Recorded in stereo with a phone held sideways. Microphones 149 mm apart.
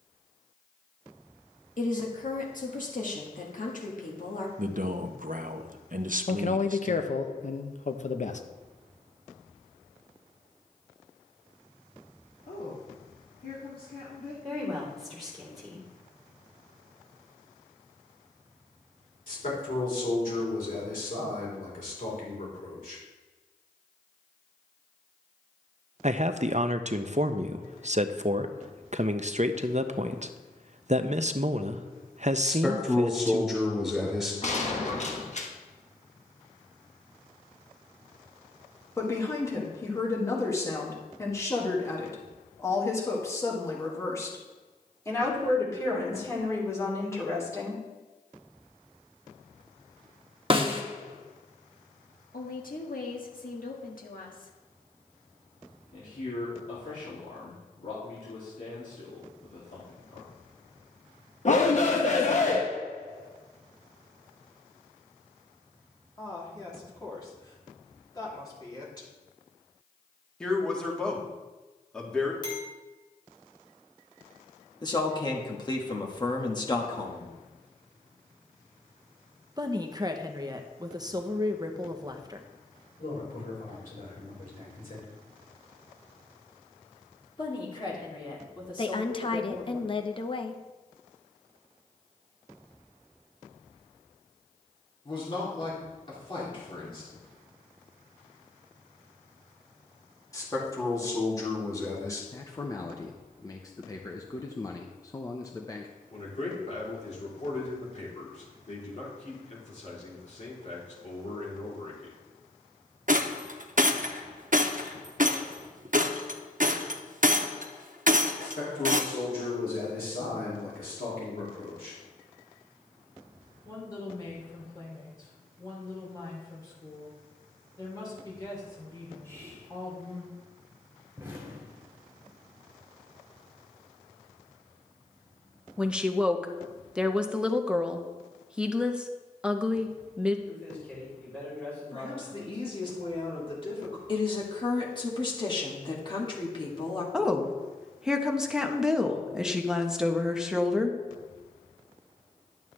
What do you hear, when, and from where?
1.8 s a woman speaking: 60° left (ahead or behind), 1.5 m
4.6 s a man speaking: 65° right (ahead or behind), 0.8 m
6.3 s a man speaking: 55° left (ahead or behind), 0.7 m
12.5 s a woman speaking: 70° left (ahead or behind), 1.9 m
14.4 s a woman speaking: centre (ahead or behind), 2.5 m
19.3 s a man speaking: 70° left (ahead or behind), 3.5 m
26.0 s a man speaking: 50° right (ahead or behind), 0.5 m
32.4 s a man speaking: centre (ahead or behind), 4.5 m
34.4 s a gunshot: 50° left (ahead or behind), 1.3 m
39.0 s a woman speaking: 20° left (ahead or behind), 1.8 m
45.0 s a woman speaking: 20° left (ahead or behind), 2.5 m
50.5 s a snare drum: 35° right (ahead or behind), 1.0 m
52.3 s a woman speaking: 70° left (ahead or behind), 1.7 m
55.9 s a man speaking: 60° left (ahead or behind), 2.5 m
61.5 s a shout: 55° left (ahead or behind), 0.8 m
66.2 s a woman speaking: 25° left (ahead or behind), 2.5 m
70.4 s a man speaking: 5° left (ahead or behind), 1.9 m
72.4 s a clink: 30° left (ahead or behind), 2.5 m
74.8 s a man speaking: 30° left (ahead or behind), 1.5 m
79.6 s a woman speaking: 25° right (ahead or behind), 0.8 m
83.0 s a man speaking: 70° left (ahead or behind), 4.5 m
87.4 s a woman speaking: 30° left (ahead or behind), 2.5 m
88.8 s a woman speaking: 35° left (ahead or behind), 0.7 m
95.0 s a man speaking: 35° left (ahead or behind), 2.5 m
100.3 s a man speaking: 20° left (ahead or behind), 2 m
102.3 s a man speaking: 20° left (ahead or behind), 0.7 m
106.1 s a man speaking: 50° left (ahead or behind), 3 m
113.1 s a rattle: 60° right (ahead or behind), 0.6 m
118.4 s a man speaking: 75° left (ahead or behind), 2.5 m
123.7 s a woman speaking: 25° left (ahead or behind), 2.5 m
129.2 s whispering: 15° left (ahead or behind), 4.5 m
131.2 s an explosion: 15° right (ahead or behind), 2.5 m
135.8 s a woman speaking: 5° right (ahead or behind), 0.7 m
140.5 s a man speaking: 10° left (ahead or behind), 3.5 m
141.9 s a woman speaking: 40° left (ahead or behind), 3.5 m
144.1 s a woman speaking: 30° left (ahead or behind), 2.0 m
147.1 s a woman speaking: 5° right (ahead or behind), 1.0 m